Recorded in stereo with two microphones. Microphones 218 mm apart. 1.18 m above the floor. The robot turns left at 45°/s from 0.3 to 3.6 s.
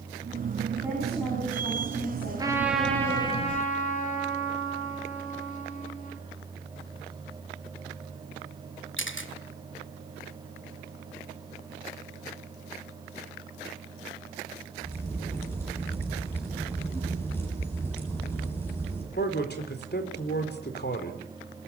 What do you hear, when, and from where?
0.8 s a woman speaking: 170° right, 9.5 m; by 3.4 s 75° left, 9.5 m
2.4 s a trumpet: 160° right, 5.5 m; by 6.2 s 145° left, 5.5 m
9.0 s a camera shutter: 65° left (ahead or behind), 1.9 m
14.8 s a crack: 10° left (ahead or behind), 8.5 m
19.1 s a man speaking: 50° left (ahead or behind), 4.5 m